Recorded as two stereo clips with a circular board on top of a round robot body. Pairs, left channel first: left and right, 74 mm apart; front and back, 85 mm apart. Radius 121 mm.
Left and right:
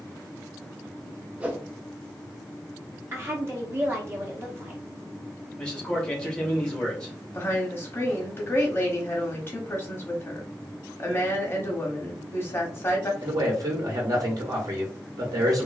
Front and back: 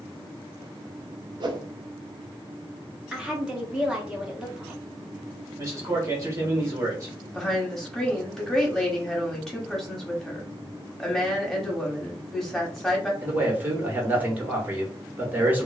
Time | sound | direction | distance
1.4 | a whoosh | 160° right | 0.9 m
3.1 | a woman speaking | 110° right | 1.5 m
5.6 | a man speaking | 160° left | 1.5 m
7.3 | a woman speaking | 80° left | 1.3 m
13.2 | a man speaking | 115° right | 1.6 m